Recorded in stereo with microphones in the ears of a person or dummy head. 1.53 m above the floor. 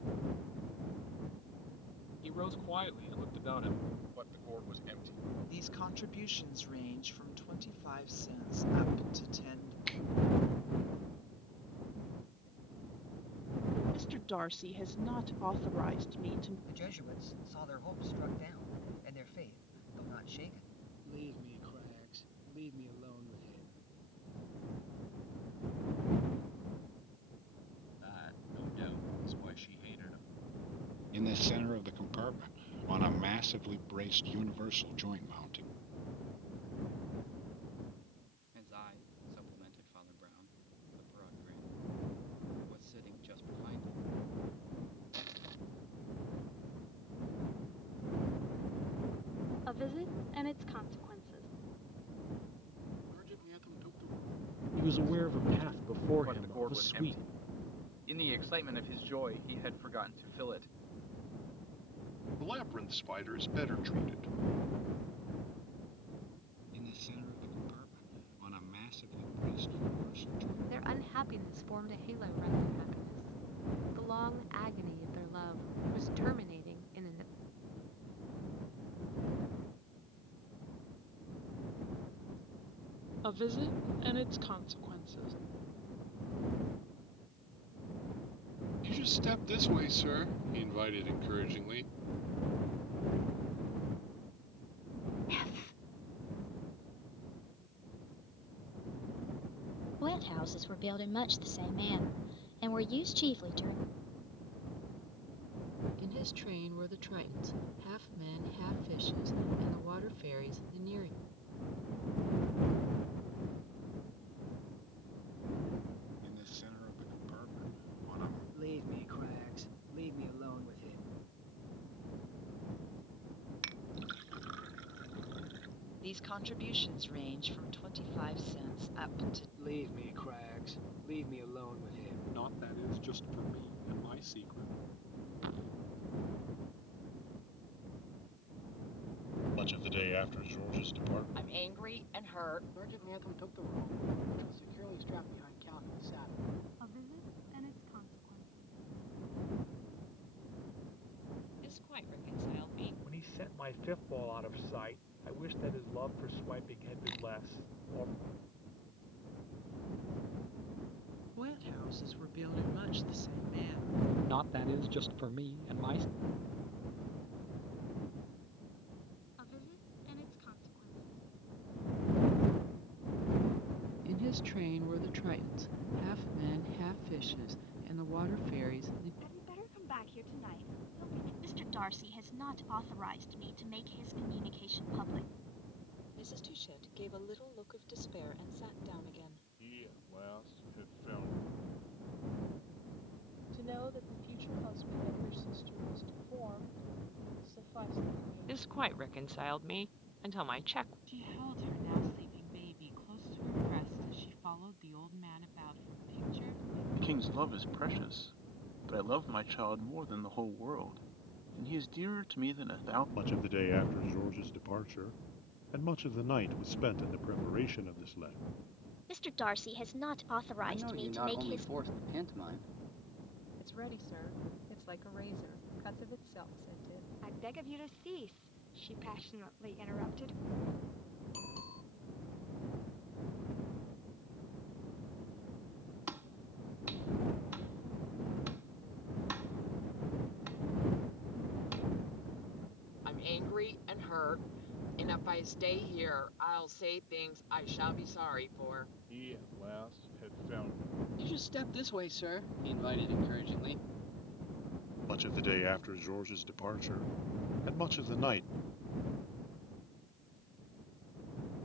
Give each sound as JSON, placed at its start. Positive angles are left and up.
{"t": 2.2, "sound": "a man speaking", "side_deg": 35}
{"t": 4.2, "sound": "a man speaking", "side_deg": -10}
{"t": 5.5, "sound": "a woman speaking", "side_deg": 85}
{"t": 9.9, "sound": "a finger snap", "side_deg": 0}
{"t": 13.9, "sound": "a woman speaking", "side_deg": 5}
{"t": 16.7, "sound": "a man speaking", "side_deg": 60}
{"t": 21.1, "sound": "a man speaking", "side_deg": -35}
{"t": 28.0, "sound": "a man speaking", "side_deg": 85}
{"t": 31.1, "sound": "a man speaking", "side_deg": -45}
{"t": 38.5, "sound": "a man speaking", "side_deg": -55}
{"t": 45.1, "sound": "crushing", "side_deg": -15}
{"t": 49.7, "sound": "a woman speaking", "side_deg": 0}
{"t": 53.1, "sound": "a man speaking", "side_deg": -80}
{"t": 54.8, "sound": "a man speaking", "side_deg": -10}
{"t": 56.2, "sound": "a man speaking", "side_deg": -20}
{"t": 62.4, "sound": "a man speaking", "side_deg": 5}
{"t": 66.7, "sound": "a man speaking", "side_deg": -50}
{"t": 70.7, "sound": "a woman speaking", "side_deg": -65}
{"t": 83.2, "sound": "a woman speaking", "side_deg": -25}
{"t": 88.8, "sound": "a man speaking", "side_deg": -50}
{"t": 95.3, "sound": "whispering", "side_deg": 55}
{"t": 100.0, "sound": "a woman speaking", "side_deg": 30}
{"t": 106.0, "sound": "a woman speaking", "side_deg": -90}
{"t": 116.2, "sound": "a man speaking", "side_deg": -75}
{"t": 118.5, "sound": "a man speaking", "side_deg": -80}
{"t": 123.6, "sound": "a clink", "side_deg": -80}
{"t": 126.0, "sound": "a woman speaking", "side_deg": 5}
{"t": 129.6, "sound": "a man speaking", "side_deg": 0}
{"t": 132.3, "sound": "a man speaking", "side_deg": 85}
{"t": 135.4, "sound": "a thud", "side_deg": -75}
{"t": 139.6, "sound": "a man speaking", "side_deg": 40}
{"t": 141.3, "sound": "a woman speaking", "side_deg": 15}
{"t": 142.8, "sound": "a man speaking", "side_deg": 20}
{"t": 146.8, "sound": "a woman speaking", "side_deg": -45}
{"t": 151.6, "sound": "a woman speaking", "side_deg": 45}
{"t": 153.0, "sound": "a man speaking", "side_deg": 15}
{"t": 157.1, "sound": "a camera shutter", "side_deg": 10}
{"t": 161.4, "sound": "a woman speaking", "side_deg": -75}
{"t": 164.3, "sound": "a man speaking", "side_deg": -30}
{"t": 169.4, "sound": "a woman speaking", "side_deg": 65}
{"t": 174.1, "sound": "a woman speaking", "side_deg": -50}
{"t": 179.2, "sound": "a woman speaking", "side_deg": 40}
{"t": 181.4, "sound": "a woman speaking", "side_deg": -10}
{"t": 186.2, "sound": "a woman speaking", "side_deg": 30}
{"t": 189.6, "sound": "a man speaking", "side_deg": 30}
{"t": 193.5, "sound": "a woman speaking", "side_deg": -15}
{"t": 198.5, "sound": "a woman speaking", "side_deg": -5}
{"t": 201.1, "sound": "a woman speaking", "side_deg": -45}
{"t": 207.0, "sound": "a man speaking", "side_deg": -25}
{"t": 213.2, "sound": "a man speaking", "side_deg": 50}
{"t": 219.1, "sound": "a woman speaking", "side_deg": 10}
{"t": 220.7, "sound": "a man speaking", "side_deg": -15}
{"t": 223.6, "sound": "a woman speaking", "side_deg": 20}
{"t": 227.2, "sound": "a woman speaking", "side_deg": -5}
{"t": 231.3, "sound": "a bicycle bell", "side_deg": 45}
{"t": 236.1, "sound": "a clap", "side_deg": -10}
{"t": 243.1, "sound": "a woman speaking", "side_deg": 75}
{"t": 249.1, "sound": "a man speaking", "side_deg": -5}
{"t": 251.2, "sound": "a man speaking", "side_deg": 30}
{"t": 255.1, "sound": "a man speaking", "side_deg": 25}